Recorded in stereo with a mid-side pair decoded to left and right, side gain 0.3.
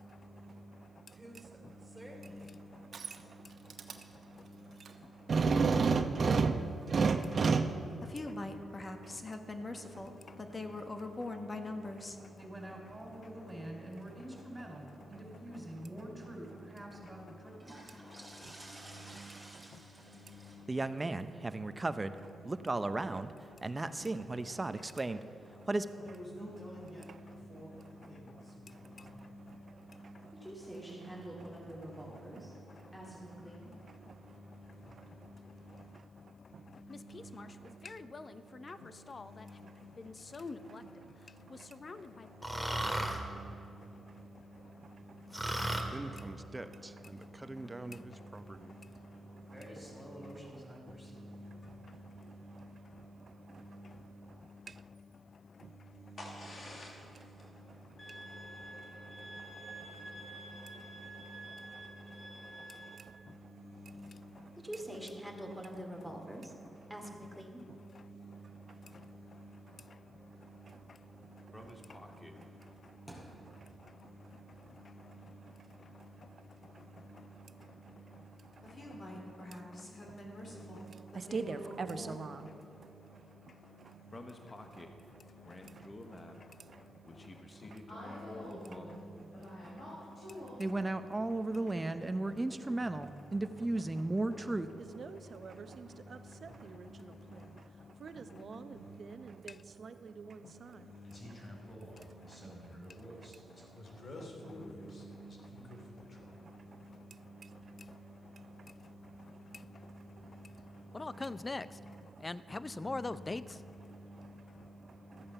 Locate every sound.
1.1 s a woman speaking: 10° right, 4.5 m
2.9 s crushing: 65° right, 1.1 m
5.3 s a drill: 55° right, 0.8 m
8.0 s a woman speaking: 40° left, 1.4 m
12.4 s a woman speaking: 15° right, 5 m
17.6 s a toilet flushing: 5° right, 5 m
20.7 s a man speaking: 25° right, 0.7 m
26.0 s a man speaking: 50° left, 4.5 m
30.3 s a woman speaking: 10° left, 3 m
36.9 s a woman speaking: 50° left, 0.8 m
42.4 s snoring: 10° left, 1.8 m
45.9 s a man speaking: 20° right, 0.9 m
49.5 s a man speaking: 25° left, 6 m
56.2 s a crack: 60° left, 2.5 m
58.0 s a violin: 35° left, 4 m
64.6 s a woman speaking: 5° left, 2.5 m
71.5 s a man speaking: 10° left, 2 m
73.1 s a thud: 20° left, 4 m
78.6 s a woman speaking: 50° left, 4 m
81.1 s a woman speaking: 50° right, 0.9 m
84.1 s a man speaking: 35° left, 1.1 m
87.9 s a woman speaking: 65° left, 5.5 m
90.6 s a woman speaking: 20° right, 0.7 m
94.8 s a woman speaking: 60° right, 0.8 m
101.0 s a man speaking: 40° left, 5 m
103.7 s a man speaking: 60° left, 3 m
110.9 s a man speaking: 35° left, 0.5 m